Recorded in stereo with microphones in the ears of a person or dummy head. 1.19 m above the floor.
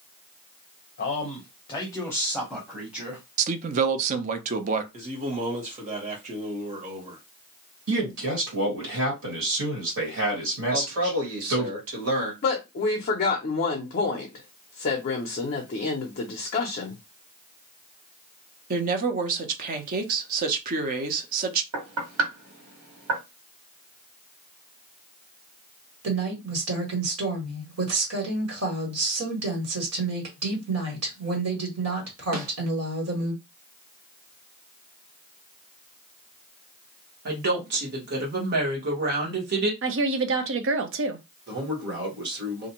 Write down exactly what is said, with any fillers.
Um, take your supper, creature. Sleep envelops him like to a black... His evil moments for that afternoon were over. He had guessed what would happen as soon as they had his message. I'll trouble you, so... sir, to learn. But we've forgotten one point, said Remsen at the end of the discussion. There never were such pancakes, such purees, such... The night was dark and stormy, with scudding clouds so dense as to make deep night when they did not part and allow the moon. I don't see the good of a merry-go-round if it is... I hear you've adopted a girl, too. The homeward route was through...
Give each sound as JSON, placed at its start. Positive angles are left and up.
{"t": 1.0, "sound": "a man speaking", "side_deg": 45, "distance_m": 0.8}
{"t": 3.4, "sound": "a man speaking", "side_deg": -35, "distance_m": 0.5}
{"t": 4.9, "sound": "a man speaking", "side_deg": -45, "distance_m": 1.2}
{"t": 7.9, "sound": "a man speaking", "side_deg": -75, "distance_m": 1.7}
{"t": 10.7, "sound": "a man speaking", "side_deg": -75, "distance_m": 1.4}
{"t": 12.4, "sound": "a woman speaking", "side_deg": 40, "distance_m": 0.6}
{"t": 18.7, "sound": "a woman speaking", "side_deg": -40, "distance_m": 0.7}
{"t": 21.7, "sound": "knocking", "side_deg": -85, "distance_m": 1.6}
{"t": 26.0, "sound": "a woman speaking", "side_deg": -80, "distance_m": 1.6}
{"t": 32.3, "sound": "a snare drum", "side_deg": -85, "distance_m": 1.1}
{"t": 37.2, "sound": "a woman speaking", "side_deg": -60, "distance_m": 1.2}
{"t": 39.8, "sound": "a woman speaking", "side_deg": -65, "distance_m": 0.5}
{"t": 41.5, "sound": "a man speaking", "side_deg": -50, "distance_m": 1.5}